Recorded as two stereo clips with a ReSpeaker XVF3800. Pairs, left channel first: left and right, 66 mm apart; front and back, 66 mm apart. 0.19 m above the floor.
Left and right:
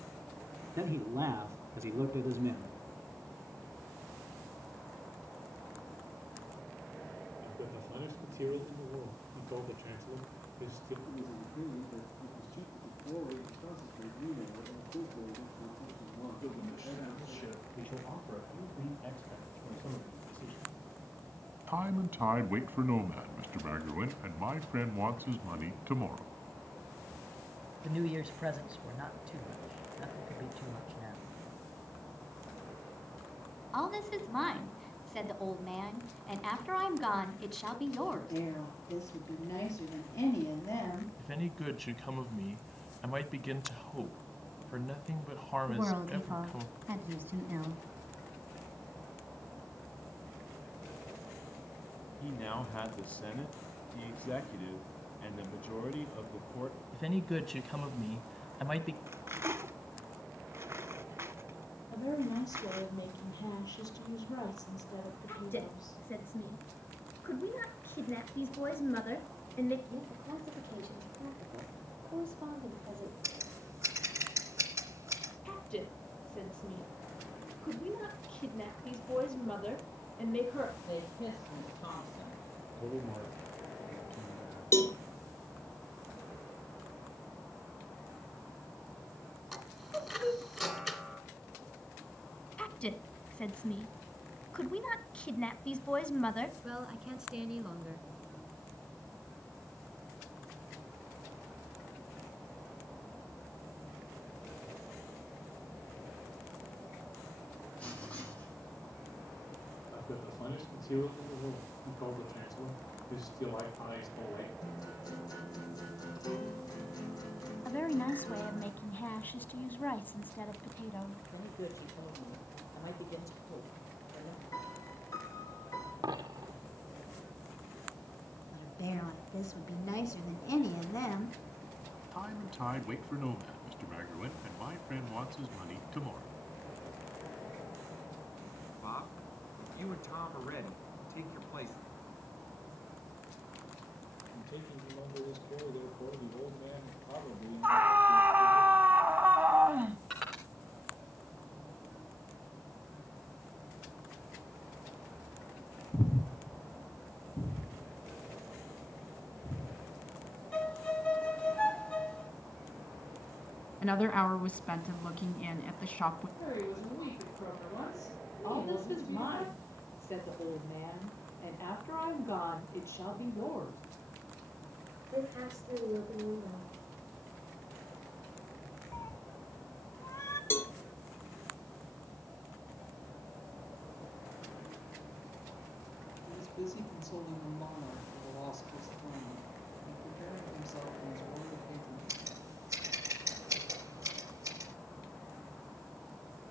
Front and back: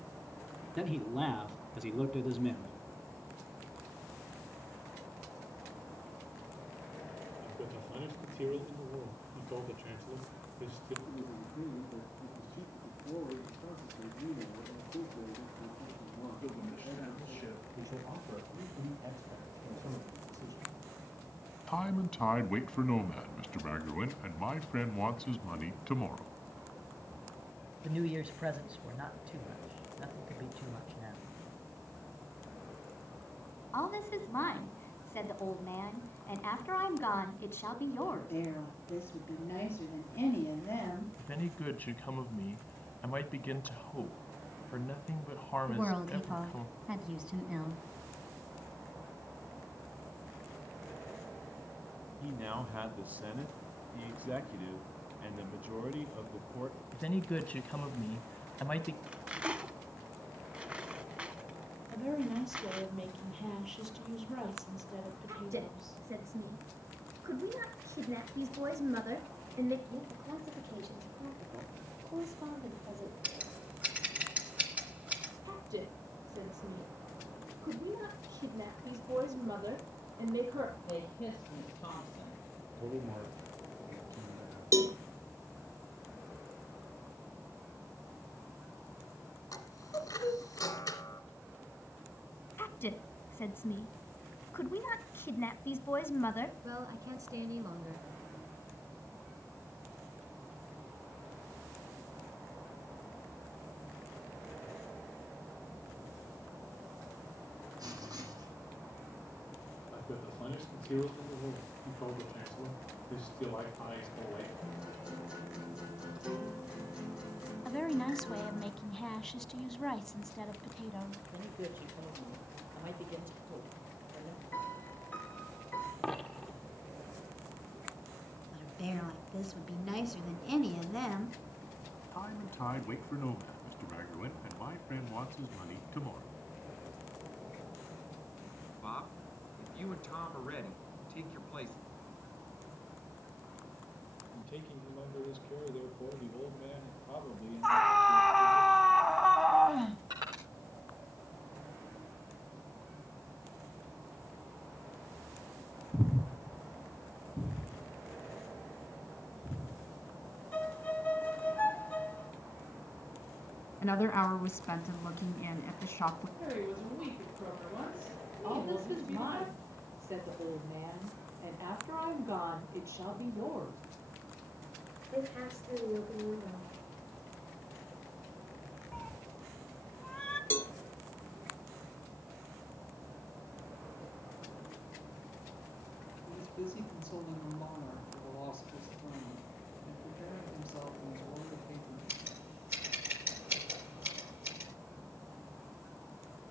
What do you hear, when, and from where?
0.8 s a man speaking: 100° right, 1.8 m
7.4 s a man speaking: 135° right, 5.5 m
11.1 s a man speaking: 55° left, 4.5 m
16.4 s a man speaking: 65° left, 4 m
17.8 s a man speaking: 155° left, 6 m
21.7 s a man speaking: 70° right, 1.1 m
27.8 s a man speaking: 140° right, 1.1 m
33.7 s a woman speaking: 5° left, 1.9 m
38.0 s a woman speaking: 50° left, 4.5 m
41.2 s a man speaking: straight ahead, 1.0 m
45.7 s a woman speaking: 115° right, 1.8 m
52.2 s a man speaking: 140° left, 1.4 m
56.9 s a man speaking: 10° left, 1.1 m
59.1 s cutlery clinking: 115° right, 0.7 m
61.9 s a woman speaking: 95° left, 5.5 m
65.3 s a woman speaking: 145° left, 3.5 m
69.9 s a woman speaking: 145° right, 6 m
73.2 s scissors: 115° right, 2 m
75.5 s a woman speaking: 165° left, 5.5 m
80.9 s a woman speaking: 60° left, 4.5 m
82.8 s a man speaking: 155° left, 5 m
84.7 s a cowbell: 140° left, 1.0 m
89.5 s a chime: 5° left, 1.9 m
92.6 s a woman speaking: 25° left, 1.3 m
96.6 s a woman speaking: 165° right, 2.5 m
107.8 s writing: 160° left, 5.5 m
109.9 s a man speaking: 70° left, 6.5 m
114.6 s a guitar: 100° left, 8 m
117.7 s a woman speaking: 75° left, 1.1 m
121.2 s a man speaking: 125° left, 4 m
124.5 s a piano: 60° left, 1.7 m
126.0 s a dropped coin: 85° right, 1.3 m
128.5 s a woman speaking: 90° left, 2.5 m
132.1 s a man speaking: 5° right, 1.5 m
138.8 s a man speaking: 65° left, 2 m
144.3 s a man speaking: 70° left, 4.5 m
147.6 s a scream: 90° right, 1.2 m
150.1 s crushing: 175° left, 8 m
155.9 s breathing: 110° left, 1.4 m
160.5 s a violin: 35° left, 0.5 m
163.8 s a woman speaking: 30° left, 1.5 m
166.4 s a woman speaking: 110° left, 5 m
168.4 s a woman speaking: 135° left, 5.5 m
175.1 s a woman speaking: 120° right, 3 m
178.9 s a cat meowing: 70° left, 0.9 m
180.5 s a cowbell: 45° left, 0.7 m
186.3 s a woman speaking: 55° left, 5.5 m
192.1 s scissors: 130° right, 4 m